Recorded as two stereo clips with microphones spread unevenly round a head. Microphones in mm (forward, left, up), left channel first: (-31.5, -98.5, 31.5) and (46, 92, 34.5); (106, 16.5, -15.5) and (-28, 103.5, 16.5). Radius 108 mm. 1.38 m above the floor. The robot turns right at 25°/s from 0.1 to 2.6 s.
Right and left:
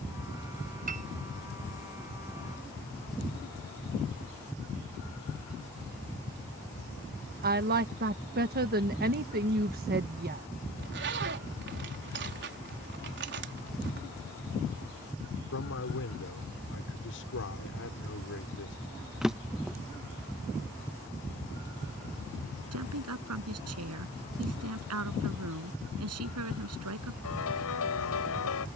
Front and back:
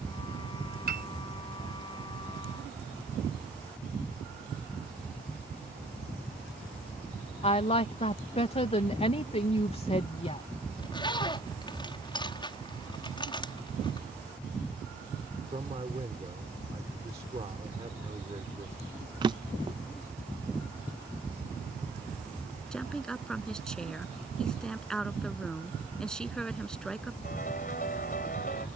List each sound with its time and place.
0.9 s a piano: 120° left; by 1.1 s 125° left
7.4 s a woman speaking: 20° left
10.8 s a zipper: 30° left
15.5 s a man speaking: 145° right
19.2 s a drawer: 155° left
22.7 s a woman speaking: 55° left
27.2 s a piano: 90° right